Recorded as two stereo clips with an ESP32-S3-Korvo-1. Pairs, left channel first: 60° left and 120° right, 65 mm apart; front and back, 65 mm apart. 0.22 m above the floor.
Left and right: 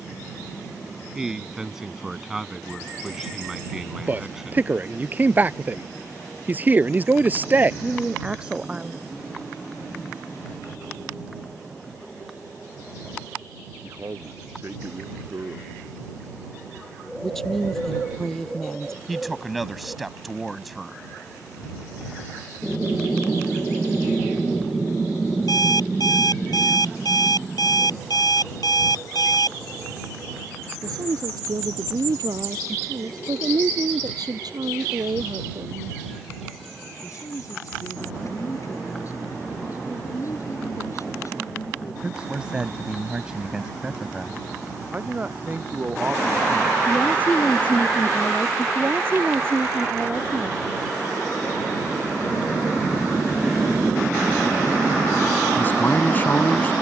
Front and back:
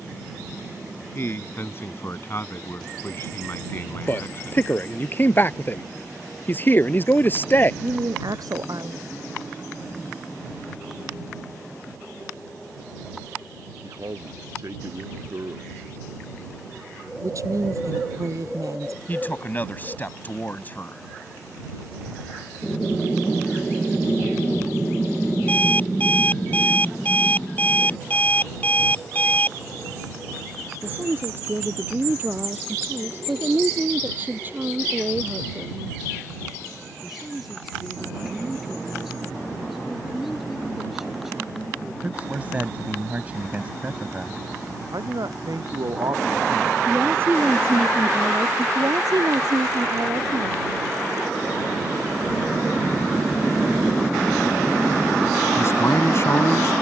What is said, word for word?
He fencing for a topic with which he might gain my but affection. Pickering, you came back with him. He's here, and he's going to stay. You mean Axel Arlen? Take a young girl. Which means then a brave man's... He took another step towards her. The sunsets gilded the dreamy drive from Paris for the memory that should charm away heartburn. The sunsets gilded the dreamy drive from Paris for the memory that should charm away. Troops were said to be marching against Petrograd. I do not think you will often see... Yahtzee likes me and I like him. Yahtzee likes me and I like him. You square your shoulders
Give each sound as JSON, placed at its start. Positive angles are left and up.
{"t": 1.1, "sound": "a man speaking", "azimuth_deg": -40}
{"t": 4.1, "sound": "a man speaking", "azimuth_deg": -60}
{"t": 7.8, "sound": "a woman speaking", "azimuth_deg": 165}
{"t": 13.8, "sound": "a man speaking", "azimuth_deg": -160}
{"t": 17.2, "sound": "a woman speaking", "azimuth_deg": 145}
{"t": 19.1, "sound": "a man speaking", "azimuth_deg": -35}
{"t": 25.5, "sound": "an alarm clock", "azimuth_deg": 65}
{"t": 30.8, "sound": "a woman speaking", "azimuth_deg": -120}
{"t": 37.0, "sound": "a woman speaking", "azimuth_deg": 90}
{"t": 42.0, "sound": "a man speaking", "azimuth_deg": -175}
{"t": 44.9, "sound": "a man speaking", "azimuth_deg": 175}
{"t": 46.9, "sound": "a woman speaking", "azimuth_deg": 125}
{"t": 48.8, "sound": "a woman speaking", "azimuth_deg": -175}
{"t": 55.6, "sound": "a man speaking", "azimuth_deg": 15}